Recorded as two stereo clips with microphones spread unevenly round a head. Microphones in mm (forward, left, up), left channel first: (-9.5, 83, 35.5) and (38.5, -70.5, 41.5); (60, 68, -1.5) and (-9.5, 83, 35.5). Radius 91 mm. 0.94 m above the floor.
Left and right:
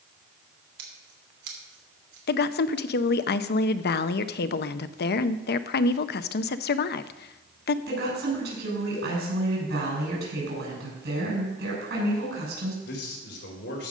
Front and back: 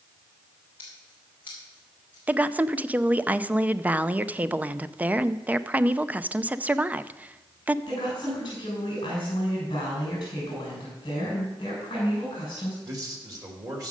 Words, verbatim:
They've got some particularly isolated valley or tableland up there, and their primeval customs have survived. That They got some particularly isolated valley or tableland up there, and their primeval customs. This is the war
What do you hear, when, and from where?
0.8 s scissors: 80° right, 2.5 m
2.3 s a woman speaking: 90° left, 0.6 m
7.9 s a woman speaking: 55° right, 7 m
12.8 s a man speaking: 130° left, 4 m